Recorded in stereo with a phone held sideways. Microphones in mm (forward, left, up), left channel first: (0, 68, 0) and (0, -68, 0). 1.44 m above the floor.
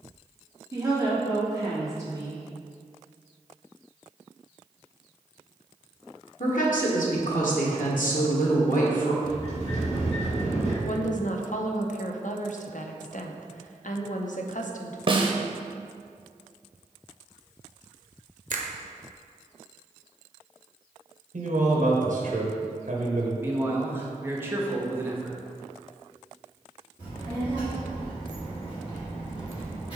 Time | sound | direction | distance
0.7 | a woman speaking | 25° right (ahead or behind) | 2 m
6.4 | a woman speaking | 75° left (ahead or behind) | 1.5 m
9.2 | a sliding door | 50° left (ahead or behind) | 1.7 m
10.8 | a woman speaking | 70° left (ahead or behind) | 0.7 m
15.1 | a snare drum | 40° right (ahead or behind) | 0.6 m
18.5 | a finger snap | 70° right (ahead or behind) | 0.7 m
21.3 | a man speaking | 70° right (ahead or behind) | 1.3 m
23.4 | a man speaking | 15° right (ahead or behind) | 1.0 m
27.0 | a child speaking | 55° left (ahead or behind) | 2 m